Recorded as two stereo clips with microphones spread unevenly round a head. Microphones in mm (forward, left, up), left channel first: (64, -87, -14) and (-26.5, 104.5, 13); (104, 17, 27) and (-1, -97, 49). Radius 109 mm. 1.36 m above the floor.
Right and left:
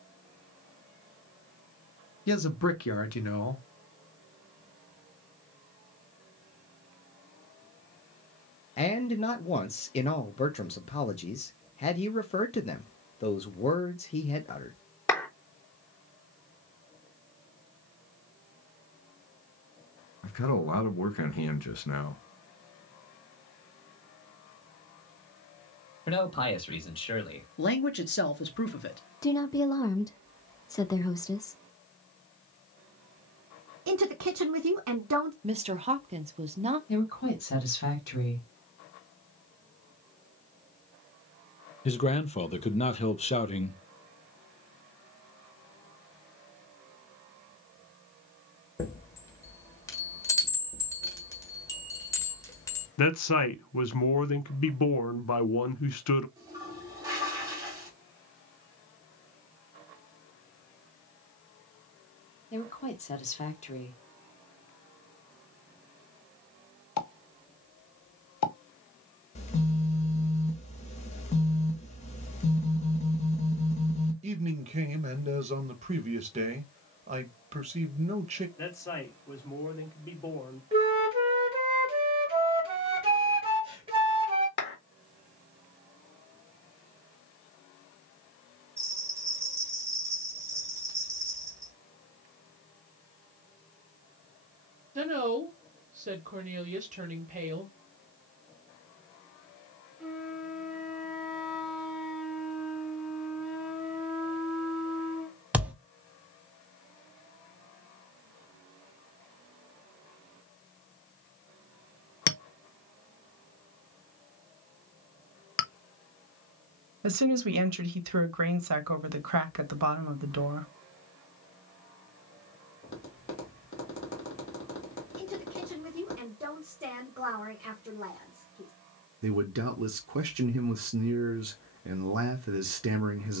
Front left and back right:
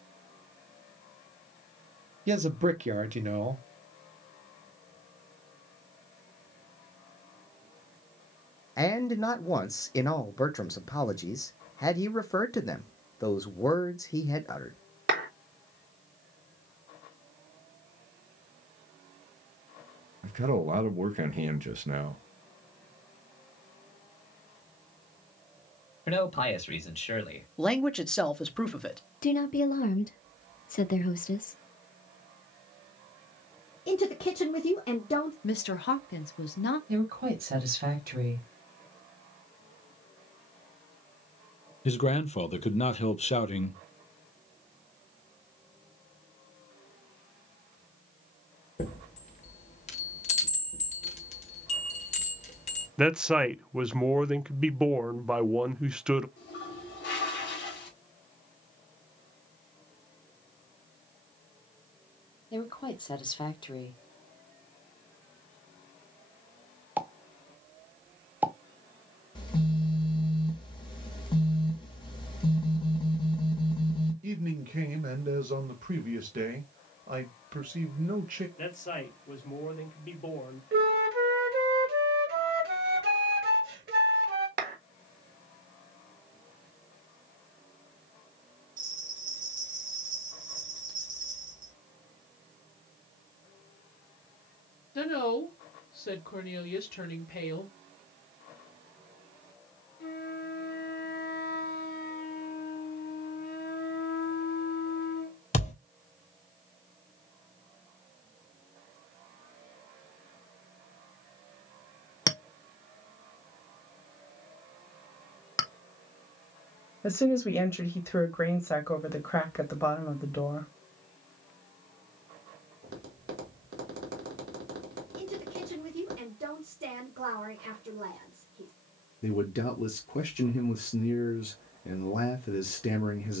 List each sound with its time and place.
2.3 s a man speaking: 90° right, 0.9 m
8.8 s a man speaking: 15° right, 0.6 m
15.1 s a clap: 140° right, 2.5 m
20.2 s a man speaking: 90° right, 0.7 m
26.1 s a man speaking: straight ahead, 1.5 m
27.6 s a man speaking: 35° right, 1.0 m
29.2 s a woman speaking: 10° left, 0.5 m
33.9 s a woman speaking: 105° left, 0.6 m
35.4 s a woman speaking: 55° left, 0.7 m
36.9 s a woman speaking: 110° right, 1.8 m
41.9 s a man speaking: straight ahead, 0.6 m
48.8 s a chime: 15° left, 1.3 m
53.0 s a man speaking: 50° right, 0.5 m
56.4 s a toilet flushing: 45° left, 1.8 m
62.5 s a woman speaking: 10° right, 1.4 m
67.0 s a pop: 55° right, 0.9 m
69.3 s a phone buzzing: 10° right, 1.4 m
74.2 s a man speaking: 175° left, 1.1 m
78.6 s a man speaking: 10° left, 2 m
80.7 s a flute: 175° right, 1.4 m
84.6 s a clap: 115° right, 1.6 m
88.8 s a bell: straight behind, 1.2 m
95.0 s a woman speaking: 60° left, 1.1 m
100.0 s a flute: 30° left, 0.8 m
105.5 s a thud: 50° left, 0.8 m
112.3 s a clink: 25° right, 0.5 m
117.0 s a woman speaking: 120° left, 0.8 m
122.8 s tapping: 125° right, 1.9 m
125.2 s a woman speaking: 160° right, 1.8 m
129.2 s a man speaking: 85° left, 0.6 m